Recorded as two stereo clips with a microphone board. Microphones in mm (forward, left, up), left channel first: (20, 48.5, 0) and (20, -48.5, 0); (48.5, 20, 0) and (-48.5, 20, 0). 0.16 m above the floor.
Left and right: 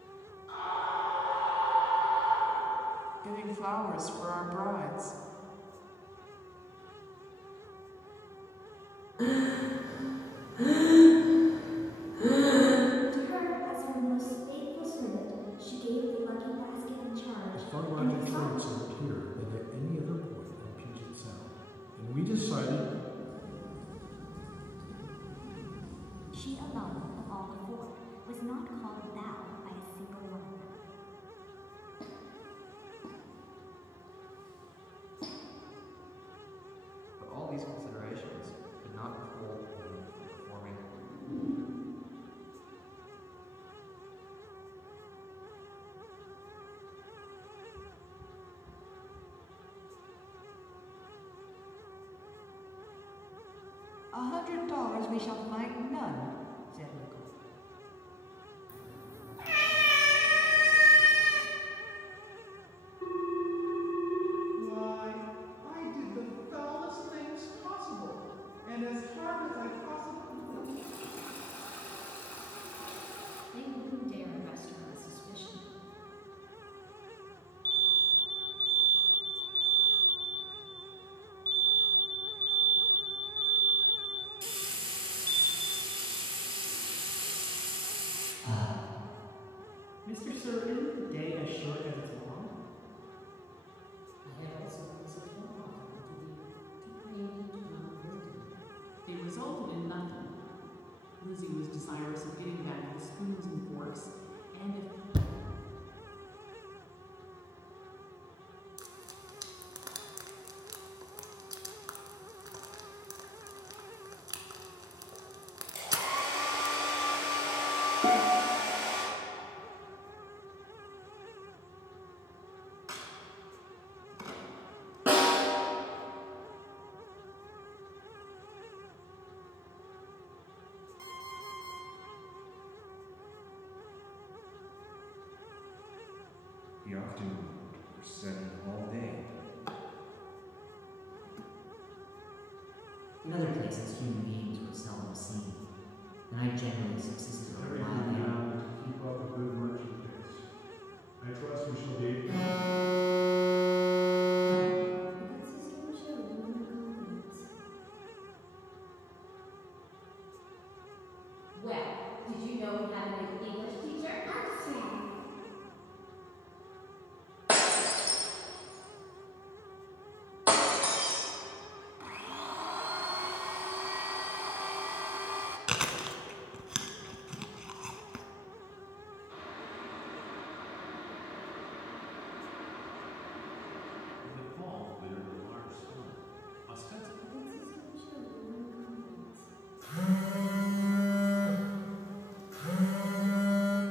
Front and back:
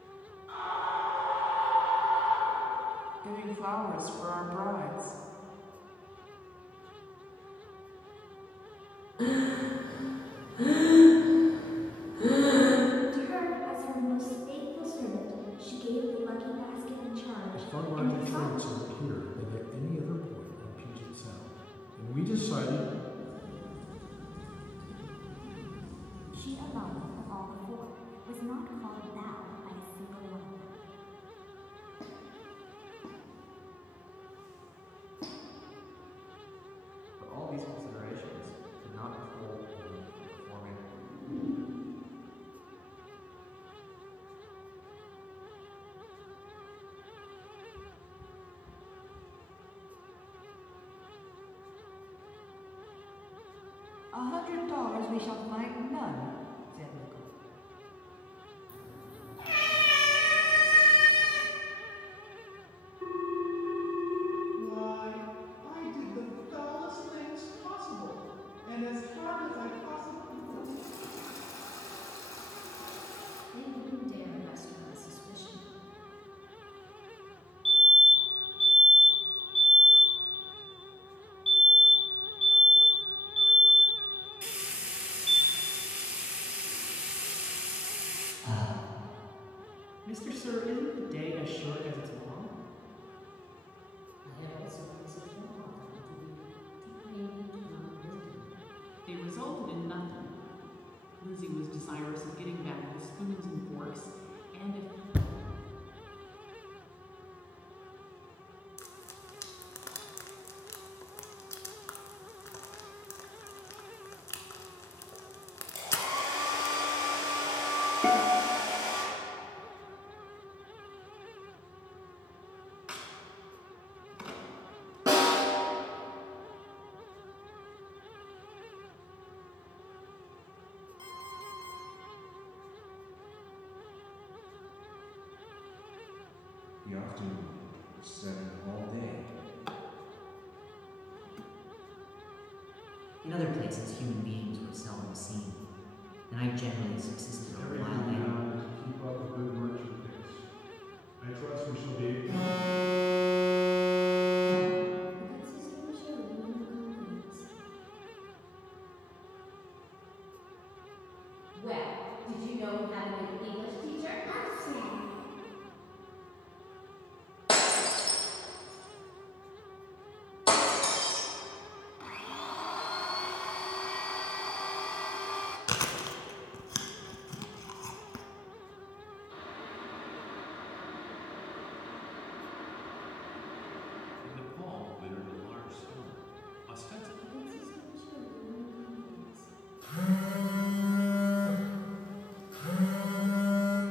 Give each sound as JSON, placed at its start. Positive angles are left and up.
{"t": 0.5, "sound": "a scream", "azimuth_deg": 120, "distance_m": 2.5}
{"t": 3.2, "sound": "a woman speaking", "azimuth_deg": -165, "distance_m": 1.0}
{"t": 9.2, "sound": "breathing", "azimuth_deg": 35, "distance_m": 1.4}
{"t": 13.1, "sound": "a woman speaking", "azimuth_deg": 105, "distance_m": 2.0}
{"t": 17.6, "sound": "a man speaking", "azimuth_deg": -50, "distance_m": 1.1}
{"t": 23.2, "sound": "a crack", "azimuth_deg": 65, "distance_m": 3.5}
{"t": 26.3, "sound": "a woman speaking", "azimuth_deg": 165, "distance_m": 1.0}
{"t": 32.0, "sound": "a squeak", "azimuth_deg": 60, "distance_m": 1.9}
{"t": 37.2, "sound": "a man speaking", "azimuth_deg": 170, "distance_m": 1.4}
{"t": 40.9, "sound": "a whoosh", "azimuth_deg": 90, "distance_m": 2.0}
{"t": 47.8, "sound": "footsteps", "azimuth_deg": -20, "distance_m": 0.9}
{"t": 54.1, "sound": "a woman speaking", "azimuth_deg": 155, "distance_m": 1.0}
{"t": 58.7, "sound": "a cat meowing", "azimuth_deg": -30, "distance_m": 2.5}
{"t": 63.0, "sound": "a ringtone", "azimuth_deg": 130, "distance_m": 1.2}
{"t": 64.6, "sound": "a woman speaking", "azimuth_deg": -25, "distance_m": 1.8}
{"t": 70.3, "sound": "a toilet flushing", "azimuth_deg": 30, "distance_m": 1.2}
{"t": 73.5, "sound": "a woman speaking", "azimuth_deg": 20, "distance_m": 1.7}
{"t": 77.7, "sound": "a fire alarm", "azimuth_deg": 85, "distance_m": 2.0}
{"t": 84.4, "sound": "frying", "azimuth_deg": -105, "distance_m": 0.9}
{"t": 88.4, "sound": "breathing", "azimuth_deg": 120, "distance_m": 3.0}
{"t": 90.1, "sound": "a man speaking", "azimuth_deg": 85, "distance_m": 1.1}
{"t": 94.2, "sound": "a man speaking", "azimuth_deg": 45, "distance_m": 2.5}
{"t": 99.1, "sound": "a woman speaking", "azimuth_deg": 70, "distance_m": 1.3}
{"t": 105.1, "sound": "a thud", "azimuth_deg": -110, "distance_m": 0.7}
{"t": 108.8, "sound": "frying", "azimuth_deg": -50, "distance_m": 0.6}
{"t": 115.8, "sound": "a hair dryer", "azimuth_deg": -150, "distance_m": 2.5}
{"t": 118.0, "sound": "a guitar", "azimuth_deg": -100, "distance_m": 1.4}
{"t": 122.9, "sound": "a crack", "azimuth_deg": -110, "distance_m": 1.4}
{"t": 125.1, "sound": "a snare drum", "azimuth_deg": -150, "distance_m": 2.0}
{"t": 131.0, "sound": "an alarm clock", "azimuth_deg": -150, "distance_m": 2.0}
{"t": 136.8, "sound": "a man speaking", "azimuth_deg": -155, "distance_m": 2.0}
{"t": 139.3, "sound": "a drawer", "azimuth_deg": 90, "distance_m": 0.7}
{"t": 143.2, "sound": "a man speaking", "azimuth_deg": 90, "distance_m": 2.0}
{"t": 147.3, "sound": "a man speaking", "azimuth_deg": 110, "distance_m": 2.0}
{"t": 152.2, "sound": "an alarm", "azimuth_deg": -160, "distance_m": 3.0}
{"t": 155.2, "sound": "a woman speaking", "azimuth_deg": -160, "distance_m": 2.5}
{"t": 161.6, "sound": "a woman speaking", "azimuth_deg": 125, "distance_m": 2.5}
{"t": 164.3, "sound": "a child speaking", "azimuth_deg": -10, "distance_m": 2.0}
{"t": 167.5, "sound": "breaking glass", "azimuth_deg": -20, "distance_m": 1.7}
{"t": 172.0, "sound": "a blender", "azimuth_deg": -60, "distance_m": 0.6}
{"t": 175.7, "sound": "chewing", "azimuth_deg": -15, "distance_m": 0.6}
{"t": 179.3, "sound": "boiling", "azimuth_deg": -15, "distance_m": 3.0}
{"t": 184.2, "sound": "a man speaking", "azimuth_deg": -90, "distance_m": 1.2}
{"t": 187.2, "sound": "a woman speaking", "azimuth_deg": 25, "distance_m": 1.7}
{"t": 189.8, "sound": "a phone buzzing", "azimuth_deg": 30, "distance_m": 2.0}